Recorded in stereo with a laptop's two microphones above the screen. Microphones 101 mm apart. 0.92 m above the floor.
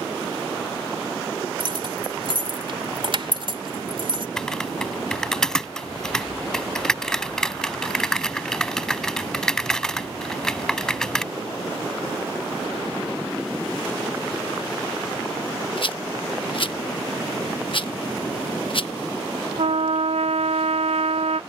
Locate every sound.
1.6 s keys jangling: 60° right (ahead or behind)
4.4 s typing on a keyboard: 10° left (ahead or behind)
15.8 s a rattle: 60° left (ahead or behind)
19.6 s a trumpet: 90° right